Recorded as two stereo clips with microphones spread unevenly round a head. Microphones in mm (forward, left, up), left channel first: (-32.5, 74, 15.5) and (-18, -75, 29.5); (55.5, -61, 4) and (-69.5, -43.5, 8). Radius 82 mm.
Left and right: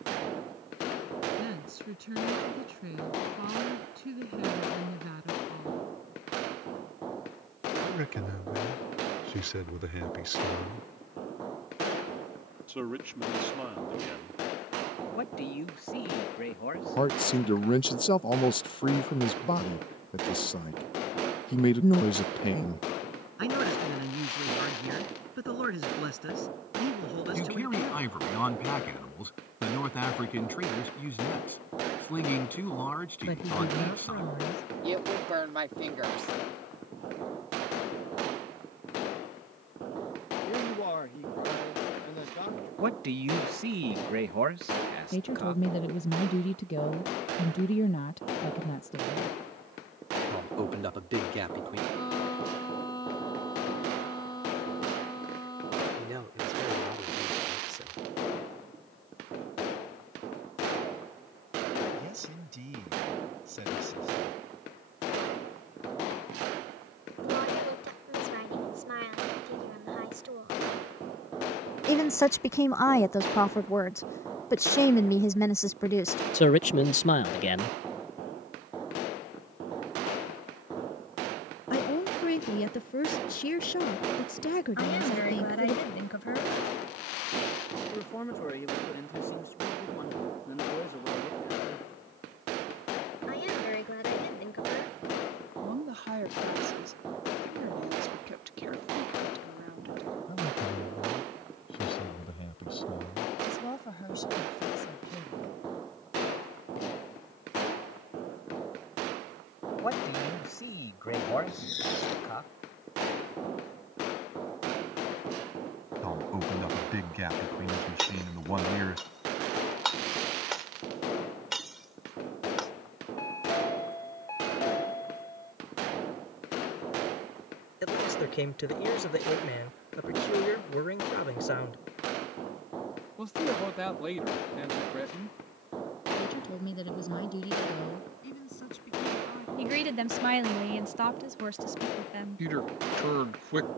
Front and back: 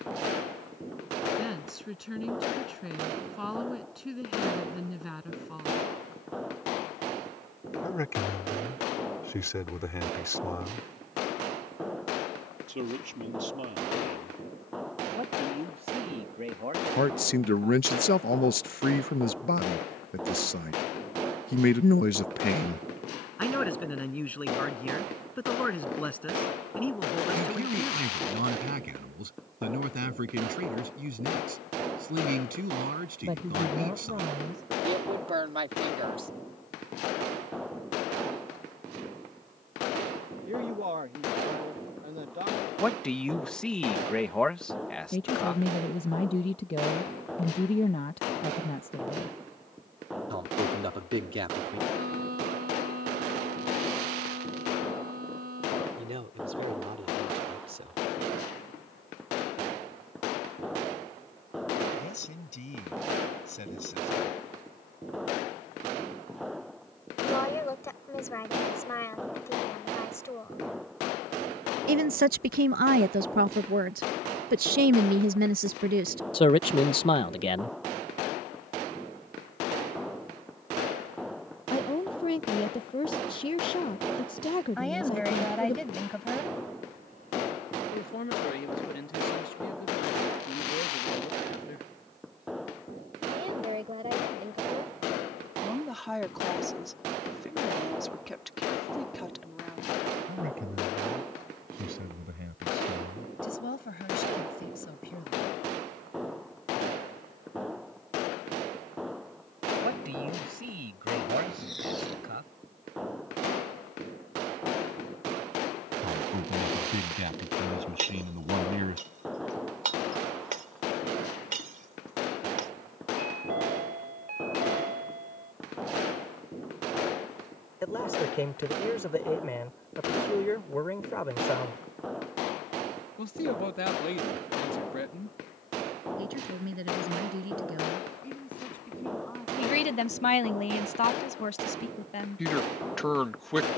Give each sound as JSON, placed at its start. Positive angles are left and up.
{"t": 1.4, "sound": "a woman speaking", "azimuth_deg": -100}
{"t": 7.8, "sound": "a man speaking", "azimuth_deg": -75}
{"t": 12.7, "sound": "a man speaking", "azimuth_deg": -165}
{"t": 15.1, "sound": "a man speaking", "azimuth_deg": 115}
{"t": 17.0, "sound": "a man speaking", "azimuth_deg": 35}
{"t": 23.4, "sound": "a man speaking", "azimuth_deg": -85}
{"t": 27.4, "sound": "a man speaking", "azimuth_deg": 175}
{"t": 33.2, "sound": "a woman speaking", "azimuth_deg": 105}
{"t": 34.8, "sound": "a woman speaking", "azimuth_deg": -140}
{"t": 40.5, "sound": "a man speaking", "azimuth_deg": 125}
{"t": 42.8, "sound": "a man speaking", "azimuth_deg": -90}
{"t": 45.1, "sound": "a woman speaking", "azimuth_deg": 50}
{"t": 50.3, "sound": "a man speaking", "azimuth_deg": -140}
{"t": 51.9, "sound": "a violin", "azimuth_deg": 160}
{"t": 56.0, "sound": "a man speaking", "azimuth_deg": -150}
{"t": 62.0, "sound": "a man speaking", "azimuth_deg": -35}
{"t": 67.2, "sound": "a woman speaking", "azimuth_deg": -75}
{"t": 71.9, "sound": "a woman speaking", "azimuth_deg": 170}
{"t": 76.3, "sound": "a man speaking", "azimuth_deg": 55}
{"t": 81.7, "sound": "a woman speaking", "azimuth_deg": 55}
{"t": 84.8, "sound": "a woman speaking", "azimuth_deg": 80}
{"t": 87.9, "sound": "a man speaking", "azimuth_deg": 20}
{"t": 93.3, "sound": "a woman speaking", "azimuth_deg": 110}
{"t": 95.6, "sound": "a woman speaking", "azimuth_deg": -100}
{"t": 100.3, "sound": "a man speaking", "azimuth_deg": 150}
{"t": 103.4, "sound": "a woman speaking", "azimuth_deg": 25}
{"t": 109.8, "sound": "a man speaking", "azimuth_deg": 165}
{"t": 111.5, "sound": "a squeak", "azimuth_deg": 85}
{"t": 116.0, "sound": "a man speaking", "azimuth_deg": -155}
{"t": 118.0, "sound": "hammering", "azimuth_deg": -170}
{"t": 123.2, "sound": "a chime", "azimuth_deg": 165}
{"t": 127.8, "sound": "a man speaking", "azimuth_deg": 70}
{"t": 133.2, "sound": "a man speaking", "azimuth_deg": 5}
{"t": 136.2, "sound": "a woman speaking", "azimuth_deg": 160}
{"t": 138.2, "sound": "a woman speaking", "azimuth_deg": 75}
{"t": 139.6, "sound": "a woman speaking", "azimuth_deg": -35}
{"t": 142.4, "sound": "a man speaking", "azimuth_deg": -95}